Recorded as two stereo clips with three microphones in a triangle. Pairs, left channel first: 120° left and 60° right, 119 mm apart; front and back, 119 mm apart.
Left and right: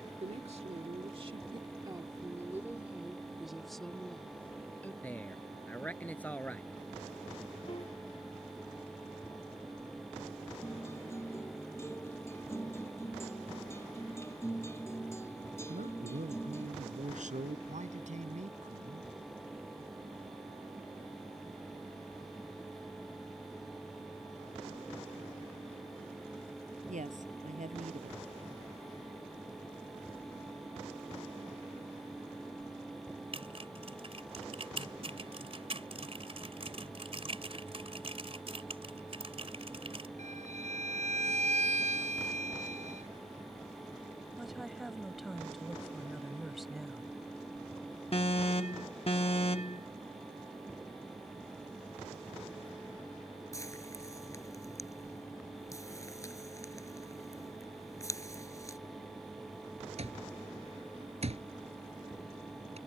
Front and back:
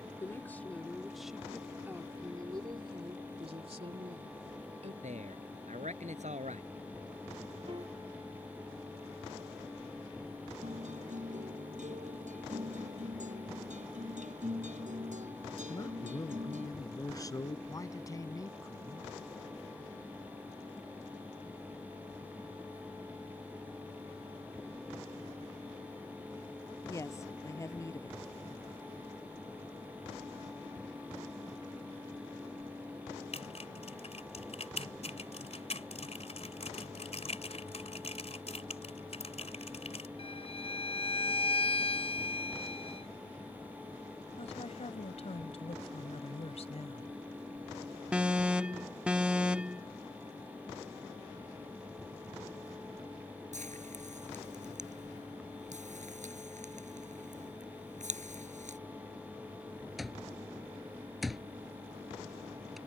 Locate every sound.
0.2 s a woman speaking: 65° right; by 4.9 s 165° right
5.0 s a man speaking: 165° right
7.7 s a piano: 145° left
10.6 s a guitar: 170° right
15.7 s a man speaking: 60° right
17.7 s a man speaking: 60° right
26.9 s a woman speaking: 65° right
33.3 s typing on a keyboard: 25° right
40.2 s a violin: 40° right
44.4 s a woman speaking: 30° left
48.1 s an alarm: 100° left
53.5 s frying: 175° right
60.0 s an alarm clock: 90° right